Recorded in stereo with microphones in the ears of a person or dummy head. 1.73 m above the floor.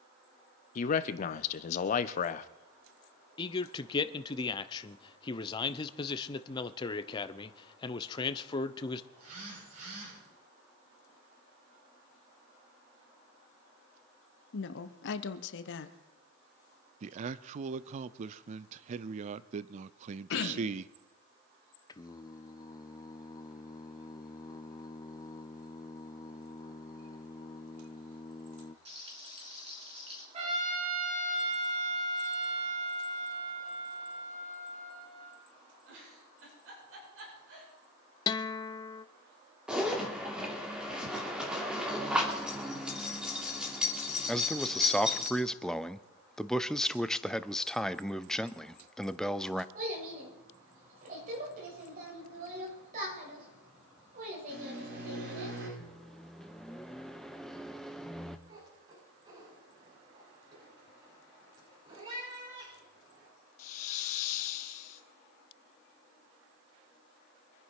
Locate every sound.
0.8 s a man speaking: 45° left (ahead or behind), 0.9 m
3.4 s a man speaking: 25° left (ahead or behind), 0.8 m
9.1 s a phone buzzing: 40° right (ahead or behind), 7.5 m
14.5 s a woman speaking: 70° left (ahead or behind), 1.1 m
17.0 s a man speaking: 40° right (ahead or behind), 0.5 m
20.3 s throat clearing: 65° left (ahead or behind), 1.1 m
21.9 s singing: 20° left (ahead or behind), 0.5 m
28.9 s frying: 35° right (ahead or behind), 3.5 m
30.3 s a trumpet: 35° right (ahead or behind), 5 m
35.9 s a giggle: 80° right, 7 m
38.3 s a guitar: 25° left (ahead or behind), 0.7 m
39.7 s a zipper: centre (ahead or behind), 3 m
44.3 s a man speaking: 5° left (ahead or behind), 0.5 m
49.8 s a child speaking: 50° right (ahead or behind), 7 m
54.5 s a microwave: 70° right (ahead or behind), 8 m
55.8 s a microwave: centre (ahead or behind), 0.7 m
58.5 s a cat meowing: 25° right (ahead or behind), 8.5 m
63.6 s a hiss: 45° left (ahead or behind), 1.4 m